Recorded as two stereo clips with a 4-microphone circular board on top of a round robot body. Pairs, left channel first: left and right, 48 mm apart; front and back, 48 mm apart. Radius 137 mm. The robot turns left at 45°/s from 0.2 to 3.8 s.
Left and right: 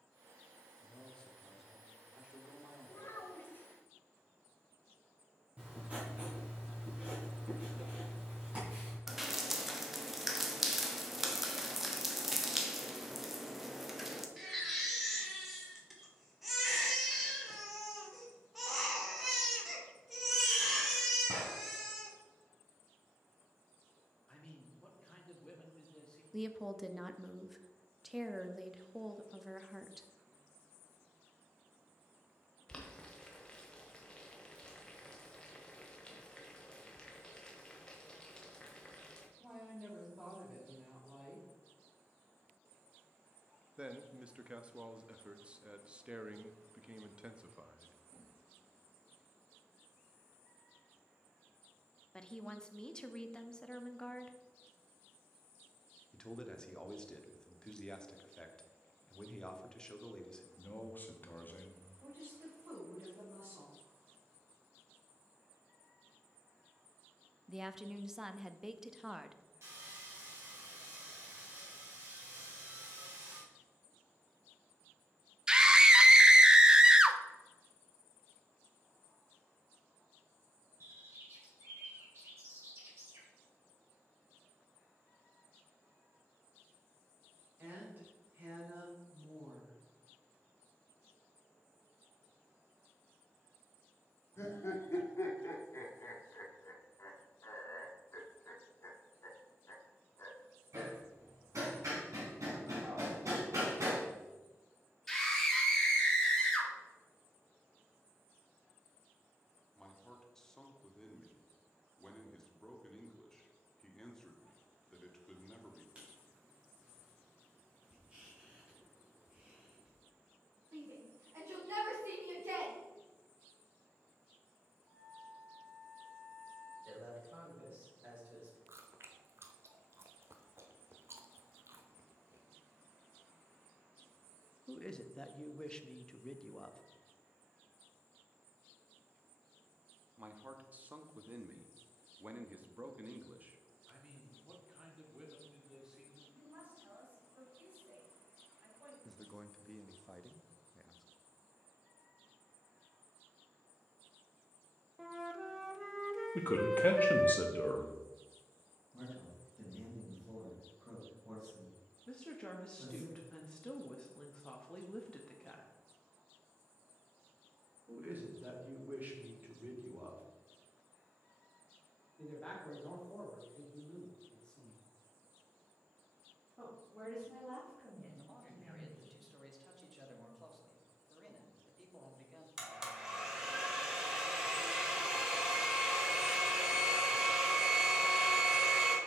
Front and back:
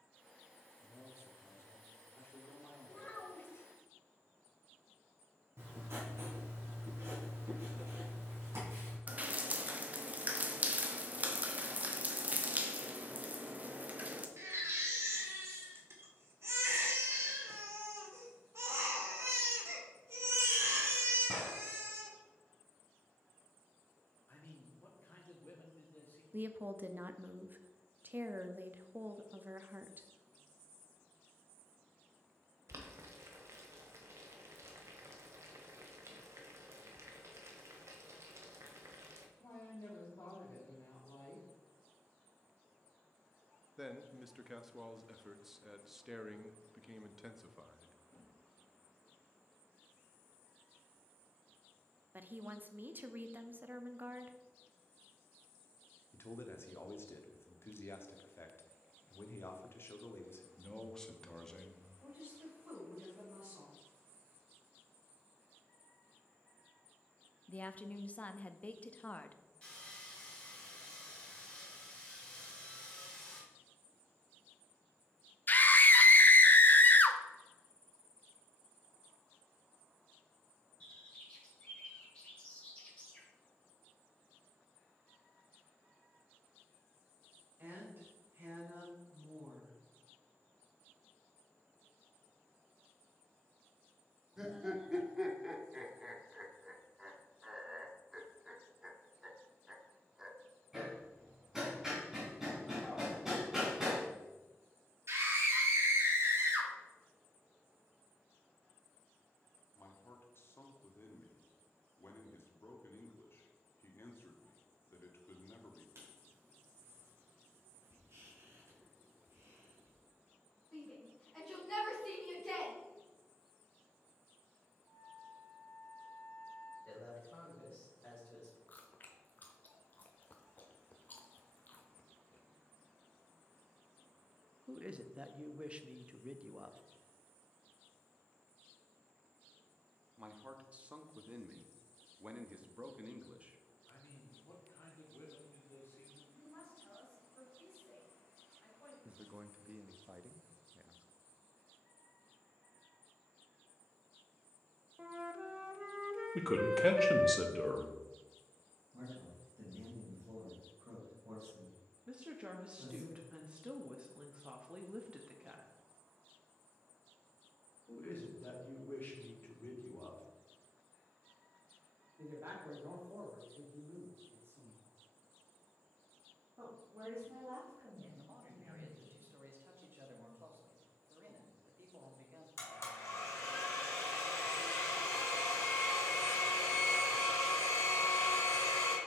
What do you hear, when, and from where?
0.8 s a man speaking: 40° left, 1.8 m; by 3.2 s 65° right, 1.8 m
2.9 s a child speaking: 70° left, 1.8 m; by 3.7 s 35° left, 1.8 m
5.6 s writing: 155° right, 2.5 m
9.1 s dripping: 170° right, 1.2 m
14.4 s a baby crying: 175° right, 1.8 m
21.3 s a gunshot: 85° right, 1.6 m
24.3 s a man speaking: 25° left, 1.6 m
26.3 s a woman speaking: 175° right, 0.7 m
32.7 s boiling: 165° left, 1.0 m
39.4 s a woman speaking: 10° right, 2 m
43.8 s a man speaking: 105° right, 0.7 m
48.1 s a whoosh: 40° right, 1.7 m
52.1 s a woman speaking: 155° left, 0.8 m
56.1 s a man speaking: 20° left, 1.2 m
60.6 s a man speaking: 70° left, 1.3 m
62.0 s a woman speaking: 115° right, 4 m
67.5 s a woman speaking: 15° right, 0.7 m
69.6 s sawing: 65° right, 3 m
75.5 s a scream: 20° right, 0.8 m
80.8 s a bird: 65° right, 3 m
87.6 s a woman speaking: 140° right, 3 m
94.4 s laughter: 100° left, 1.5 m
100.7 s hammering: 100° right, 3 m
105.1 s a scream: 175° left, 3 m
109.8 s a man speaking: 10° left, 1.4 m
116.0 s writing: 155° right, 2.5 m
120.7 s a shout: 85° right, 3.5 m
124.9 s a flute: 160° left, 2.5 m
126.8 s a man speaking: 60° right, 3.5 m
128.7 s chewing: 55° right, 0.7 m
134.7 s a man speaking: 145° left, 0.8 m
140.2 s a man speaking: 130° right, 0.9 m
143.9 s a man speaking: 15° right, 1.6 m
146.3 s a woman speaking: 40° right, 3.5 m
149.1 s a man speaking: 170° left, 0.7 m
155.0 s a flute: 170° right, 1.0 m
156.3 s a man speaking: 90° left, 0.8 m
158.9 s a man speaking: 170° right, 3.5 m
162.1 s a woman speaking: 145° left, 1.1 m
167.9 s a man speaking: 40° right, 2 m
172.2 s a man speaking: 160° left, 2 m
176.6 s a woman speaking: straight behind, 2 m
178.1 s a man speaking: straight behind, 1.8 m
182.6 s a blender: 15° right, 2 m